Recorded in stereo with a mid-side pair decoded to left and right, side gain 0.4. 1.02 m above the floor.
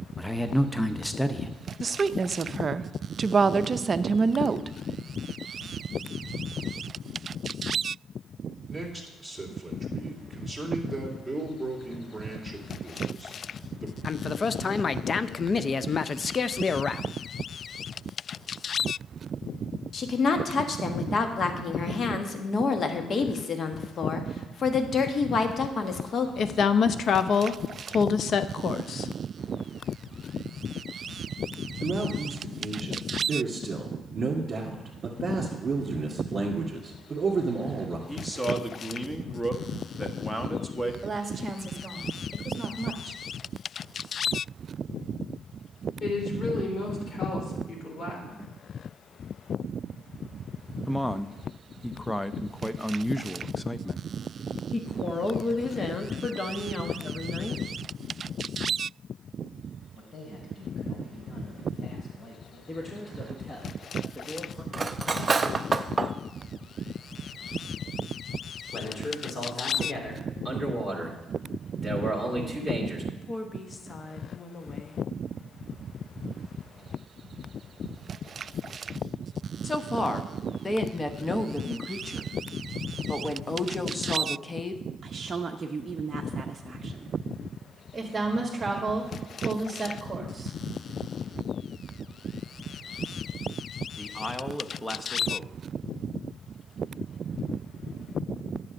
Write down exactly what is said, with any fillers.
but I had no time to study it. The sweetness of her, to bother to send him a note. Next, said Fletchby, concerning that bill-broking branch of the business. The and for the first time, my damned committee has mattered scarcely a rap. She could not touch them without blackening her hands, nor let her baby sit on the floor, for the dirt he wiped up on his cloak. If thou must travel, hold a set course. Throughout East Asia, there is still, no doubt, a vast wilderness of languages, but over them all run. He saw the gleaming brook that wound its way. The last chance is gone. It was not much. It is really most callous of you to laugh. Come on, he cried in quite unusual excitement. He quarreled with his aunt for dining out every night. What they had to do could only be done in a fast way. They returned to the hotel. The door When the troop was all back together, underwater, there were only two dangers. The poor beast sighed and went away. So far, they had met no living creature. But when Ojo saw the cave, I shall not give you even that satisfaction. If thou must travel, hold a set course. The Isle of Blasted Hope.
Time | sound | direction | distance
0.2 | a man speaking | 5° left | 0.7 m
1.8 | a woman speaking | 45° right | 0.5 m
8.7 | a man speaking | 10° right | 2.5 m
14.0 | a man speaking | 40° left | 0.5 m
19.9 | a woman speaking | 50° left | 1.3 m
26.4 | a woman speaking | 60° left | 0.7 m
31.8 | a man speaking | 45° right | 1.9 m
38.1 | a man speaking | 5° left | 1.5 m
41.0 | a woman speaking | 30° right | 1.6 m
46.0 | a woman speaking | 55° left | 3.5 m
50.9 | a man speaking | 5° left | 0.5 m
54.7 | a woman speaking | 35° left | 1.2 m
59.9 | a man speaking | 55° left | 5.5 m
62.7 | a man speaking | 30° left | 1.5 m
64.7 | cutlery clinking | 35° right | 0.5 m
68.7 | a man speaking | 50° left | 4 m
70.5 | a man speaking | straight ahead | 2 m
73.1 | a woman speaking | 35° left | 1.3 m
79.6 | a woman speaking | 20° left | 0.9 m
85.0 | a woman speaking | 35° right | 0.7 m
87.9 | a woman speaking | 30° right | 1.8 m
94.0 | a man speaking | 20° left | 1.0 m